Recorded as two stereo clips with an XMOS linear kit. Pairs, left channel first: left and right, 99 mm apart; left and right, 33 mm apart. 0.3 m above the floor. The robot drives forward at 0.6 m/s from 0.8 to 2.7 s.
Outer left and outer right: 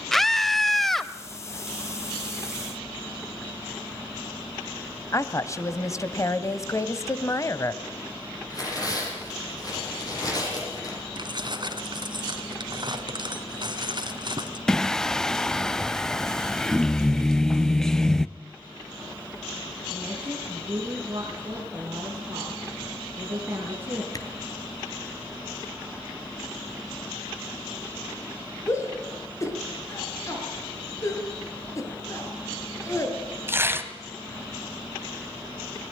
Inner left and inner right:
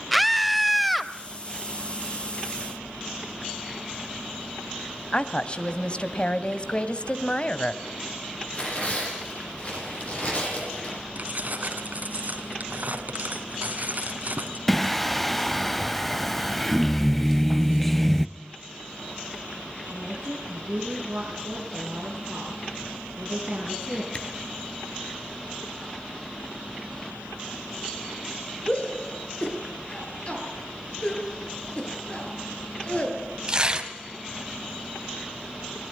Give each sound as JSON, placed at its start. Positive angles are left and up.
{"t": 0.1, "sound": "a scream", "side_deg": 0, "distance_m": 1.1}
{"t": 5.1, "sound": "a woman speaking", "side_deg": 30, "distance_m": 1.4}
{"t": 8.5, "sound": "tearing paper", "side_deg": 40, "distance_m": 8.5}
{"t": 11.2, "sound": "keys jangling", "side_deg": -50, "distance_m": 2.0}
{"t": 14.7, "sound": "singing", "side_deg": 5, "distance_m": 0.5}
{"t": 19.9, "sound": "a woman speaking", "side_deg": -20, "distance_m": 5.0}
{"t": 24.1, "sound": "a camera shutter", "side_deg": 35, "distance_m": 1.6}
{"t": 28.7, "sound": "a shout", "side_deg": 30, "distance_m": 5.0}
{"t": 33.5, "sound": "tearing paper", "side_deg": -25, "distance_m": 1.7}